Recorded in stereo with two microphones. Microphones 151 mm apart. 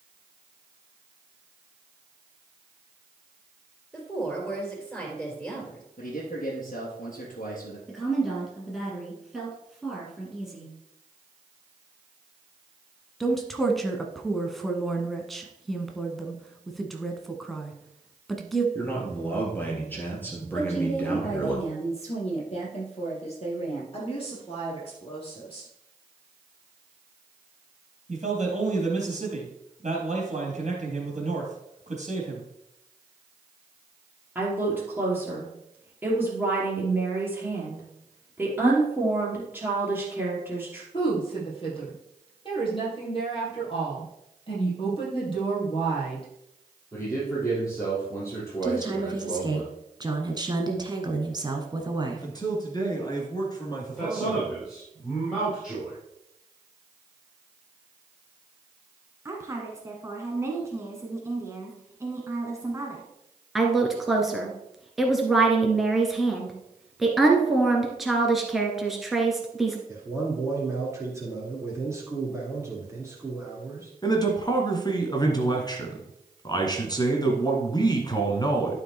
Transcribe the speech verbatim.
The four were as excited as the others, but he did forget himself once or twice with it. The commandant of the battery felt far from easy. "Don't torture a poor, forlorn wretch," he implored them with a dreadful cry. "But give—" "You're not in love by any chance and bringing me down here." By the hand, swinging it back and forth as they ran. A new supply of explosives. He felt that only the Mississippi, that lifeline connecting him with the North, could save him. I looked closer. It was writing in Mary's hand. The unformed, childish characters. "True," said the fiddler. "There is nothing there after all." And he opened the door wide. But he did forget himself once or twice. To the time of his escape, John had shunned entangling himself with a wife. "Until today, I have worked for my father." That son of his, Mountjoy. Our pirates, therefore, had many canoes with the Indians in the Isle of Sambale. I looked closer. It was writing in Mary's hand. The unformed, childish characters traced these. "If one boy maltreats another within school bounds or within school hours." In the topography of intellection, I should say that what we call knowledge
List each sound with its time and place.
3.9 s a woman speaking: 5° left (ahead or behind), 3.5 m
6.0 s a man speaking: 60° left (ahead or behind), 2.5 m
7.9 s a woman speaking: centre (ahead or behind), 4 m
13.2 s a woman speaking: centre (ahead or behind), 1.0 m
18.8 s a man speaking: 15° left (ahead or behind), 2.5 m
20.6 s a woman speaking: 45° left (ahead or behind), 3.5 m
23.9 s a woman speaking: 30° left (ahead or behind), 2.5 m
28.1 s a man speaking: 50° right (ahead or behind), 3 m
34.4 s a woman speaking: 10° right (ahead or behind), 2.5 m
40.9 s a woman speaking: 35° left (ahead or behind), 4 m
46.9 s a man speaking: 20° left (ahead or behind), 5 m
48.6 s a woman speaking: 30° right (ahead or behind), 1.3 m
52.2 s a man speaking: 25° left (ahead or behind), 2.5 m
53.9 s a man speaking: 15° left (ahead or behind), 4.5 m
59.2 s a woman speaking: 20° right (ahead or behind), 1.4 m
63.5 s a woman speaking: centre (ahead or behind), 1.7 m
69.9 s a man speaking: 20° right (ahead or behind), 3 m
74.0 s a man speaking: 25° left (ahead or behind), 1.5 m